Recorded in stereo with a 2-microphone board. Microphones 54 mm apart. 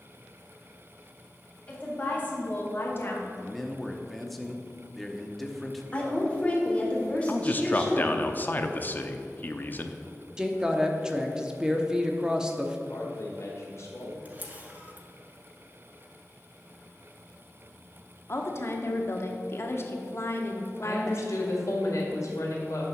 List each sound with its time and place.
1.7 s a woman speaking: 25° left (ahead or behind), 3 m; by 3.3 s 50° left (ahead or behind), 1.6 m
3.4 s a man speaking: centre (ahead or behind), 0.9 m
5.9 s a woman speaking: 25° left (ahead or behind), 2 m
7.3 s a man speaking: 30° left (ahead or behind), 0.6 m
10.4 s a woman speaking: 15° right (ahead or behind), 0.9 m
12.9 s a man speaking: 55° left (ahead or behind), 2 m
14.2 s a camera shutter: 25° right (ahead or behind), 1.2 m
18.3 s a woman speaking: 45° left (ahead or behind), 1.1 m
20.8 s a woman speaking: 65° left (ahead or behind), 2 m